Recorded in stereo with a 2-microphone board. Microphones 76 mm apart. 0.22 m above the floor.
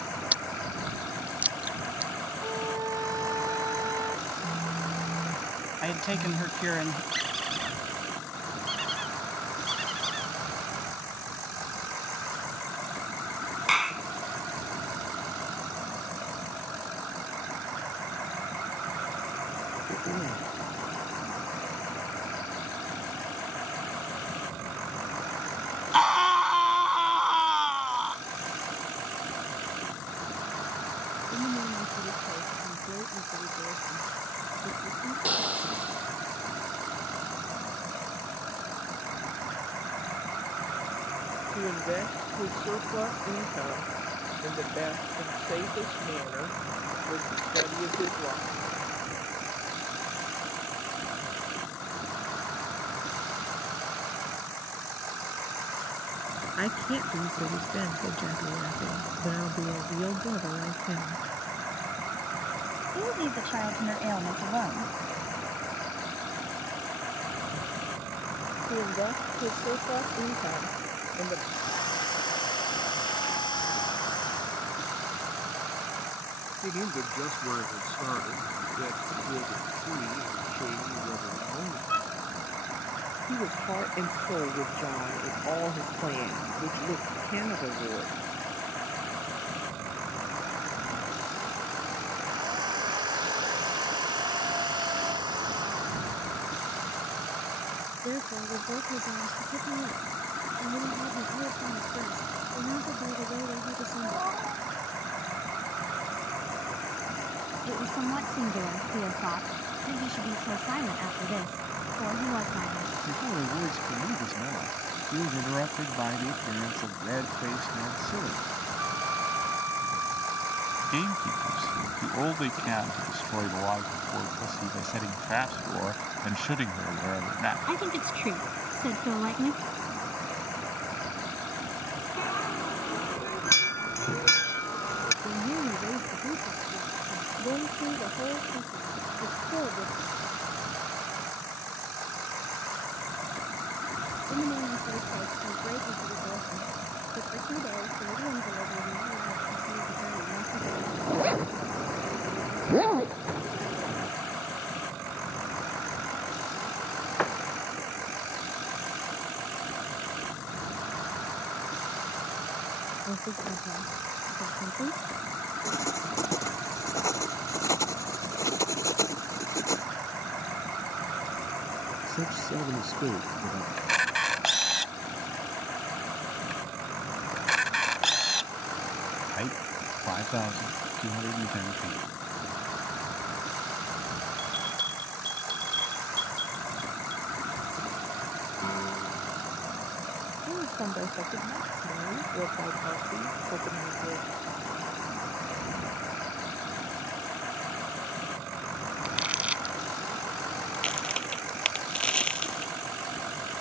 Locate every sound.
0.3 s chewing: 15° right (ahead or behind)
2.4 s a violin: 50° right (ahead or behind)
4.3 s a phone buzzing: 5° left (ahead or behind)
5.8 s a man speaking: 5° left (ahead or behind)
7.1 s a squeak: centre (ahead or behind)
13.7 s a clap: 5° right (ahead or behind)
19.9 s throat clearing: 85° left
25.9 s a scream: 10° right (ahead or behind)
31.3 s a woman speaking: 15° left (ahead or behind)
35.2 s frying: 20° right (ahead or behind)
41.5 s a woman speaking: centre (ahead or behind)
47.4 s tape being pulled: 70° left (ahead or behind)
56.6 s a woman speaking: 10° left (ahead or behind)
63.0 s a woman speaking: 20° right (ahead or behind)
68.7 s a woman speaking: 85° left
71.5 s a drill: 85° left
76.6 s a man speaking: 20° left (ahead or behind)
81.9 s a violin: 30° left (ahead or behind)
83.3 s a woman speaking: 30° left (ahead or behind)
92.2 s a drill: 75° right (ahead or behind)
98.0 s a woman speaking: 55° right (ahead or behind)
104.0 s a cat meowing: 50° right (ahead or behind)
107.7 s a woman speaking: 10° right (ahead or behind)
113.1 s a man speaking: centre (ahead or behind)
118.8 s a flute: 35° right (ahead or behind)
120.8 s a man speaking: 5° left (ahead or behind)
127.7 s a woman speaking: 20° right (ahead or behind)
132.2 s a bell: 40° left (ahead or behind)
135.2 s a woman speaking: 15° right (ahead or behind)
137.4 s a woman speaking: 75° left (ahead or behind)
144.3 s a woman speaking: 35° left (ahead or behind)
150.6 s a zipper: 20° right (ahead or behind)
153.1 s a door slam: 25° right (ahead or behind)
157.2 s a door slam: 20° left (ahead or behind)
163.1 s a woman speaking: 35° left (ahead or behind)
165.7 s writing: 45° left (ahead or behind)
172.1 s a man speaking: 60° right (ahead or behind)
173.8 s a camera shutter: 5° right (ahead or behind)
179.3 s a man speaking: 15° left (ahead or behind)
184.4 s a bell: 85° right
188.6 s a piano: 50° left (ahead or behind)
190.5 s a woman speaking: 30° right (ahead or behind)
199.1 s crumpling: 20° right (ahead or behind)
200.7 s a crack: 15° left (ahead or behind)